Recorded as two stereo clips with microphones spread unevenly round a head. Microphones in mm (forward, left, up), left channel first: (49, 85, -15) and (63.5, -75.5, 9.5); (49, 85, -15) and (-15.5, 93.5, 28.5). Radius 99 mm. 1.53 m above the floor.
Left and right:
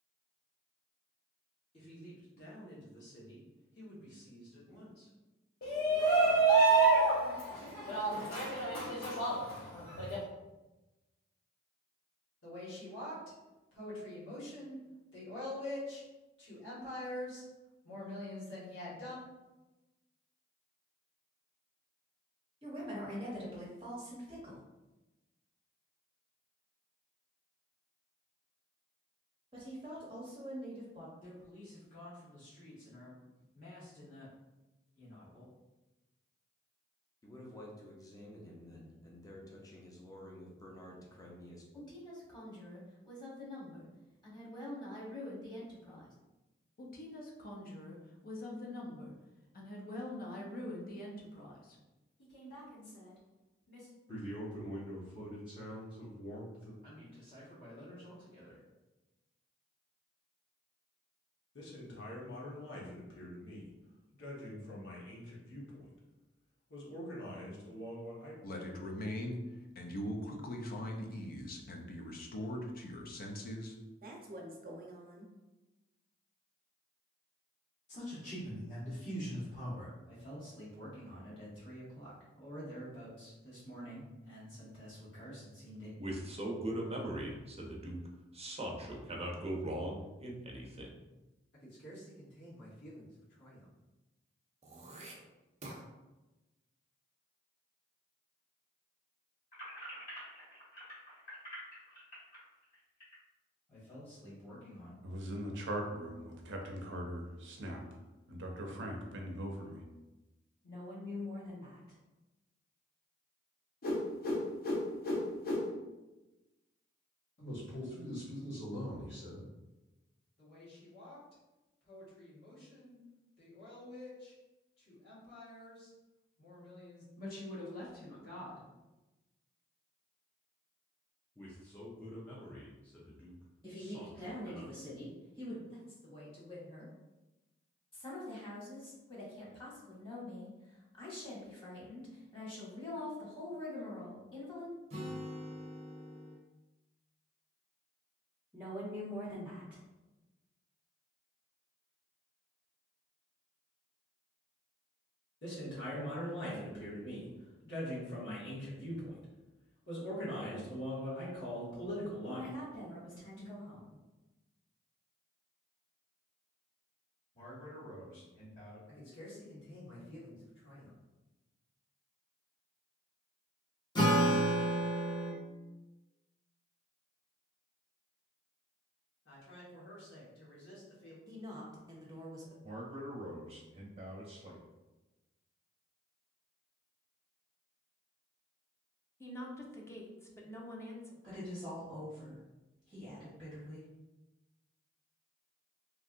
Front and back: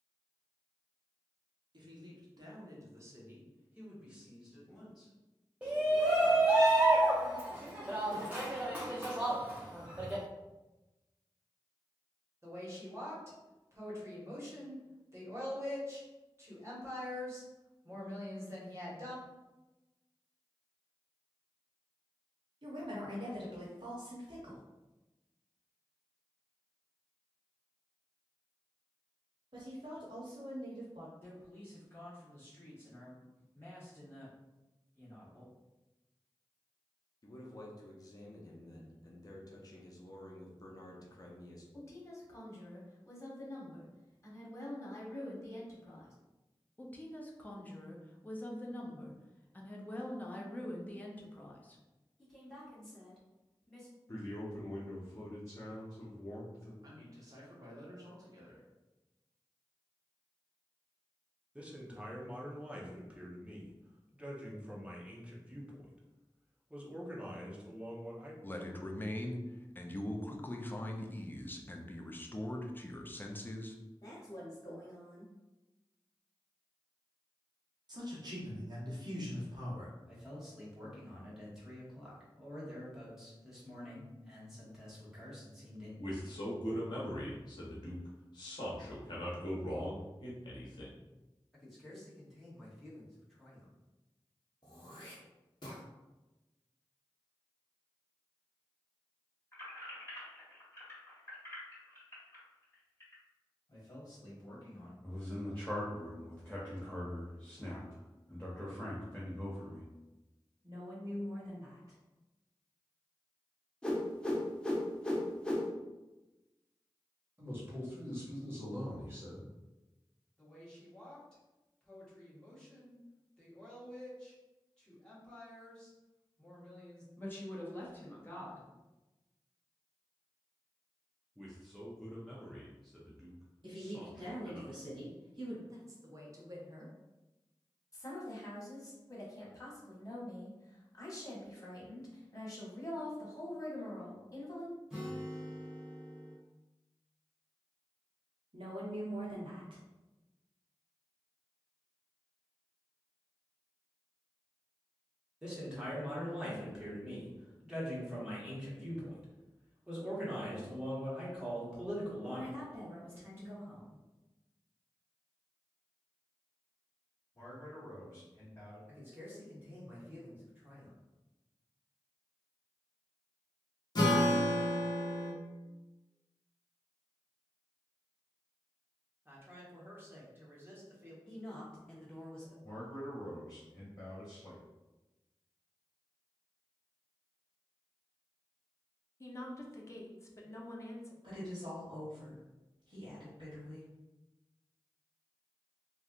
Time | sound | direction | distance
1.7 | a woman speaking | 160° left | 0.9 m
5.6 | a shout | 85° left | 0.6 m
12.4 | a woman speaking | 125° left | 1.5 m
22.6 | a woman speaking | 155° right | 0.6 m
29.5 | a woman speaking | 155° right | 0.6 m
31.2 | a man speaking | 55° left | 1.3 m
37.2 | a man speaking | 25° left | 0.6 m
41.7 | a woman speaking | 30° left | 1.2 m
46.8 | a woman speaking | 60° left | 0.7 m
52.2 | a woman speaking | 80° left | 1.8 m
54.1 | a man speaking | 35° left | 0.8 m
56.8 | a man speaking | 160° left | 1.1 m
61.5 | a man speaking | 95° left | 0.9 m
68.4 | a man speaking | 60° left | 0.6 m
74.0 | a woman speaking | 50° right | 0.7 m
77.9 | a man speaking | 155° left | 0.9 m
80.1 | a man speaking | 95° left | 1.7 m
86.0 | a man speaking | 30° right | 0.7 m
91.5 | a man speaking | 95° left | 1.7 m
94.6 | throat clearing | 75° right | 0.5 m
99.5 | keys jangling | 55° left | 1.9 m
103.7 | a man speaking | 40° left | 1.3 m
105.0 | a man speaking | 95° right | 0.6 m
110.6 | a woman speaking | 140° left | 1.4 m
113.8 | a whoosh | 65° left | 0.8 m
117.4 | a man speaking | 130° left | 1.4 m
120.4 | a woman speaking | 75° left | 1.6 m
127.2 | a woman speaking | 65° left | 1.2 m
131.3 | a man speaking | straight behind | 0.5 m
133.6 | a woman speaking | 165° left | 1.4 m
135.7 | a woman speaking | 160° left | 0.6 m
137.9 | a woman speaking | 35° left | 1.4 m
144.9 | a guitar | 130° right | 0.6 m
148.5 | a woman speaking | 170° right | 0.6 m
155.4 | a man speaking | 95° left | 1.7 m
162.3 | a woman speaking | 110° left | 1.3 m
167.3 | a man speaking | 50° left | 1.8 m
168.9 | a man speaking | 110° left | 1.6 m
173.9 | a guitar | 35° left | 1.0 m
179.2 | a man speaking | 105° left | 1.2 m
181.3 | a woman speaking | 130° right | 0.5 m
182.6 | a man speaking | 35° right | 0.7 m
189.2 | a woman speaking | 25° left | 0.7 m
191.2 | a woman speaking | straight behind | 1.1 m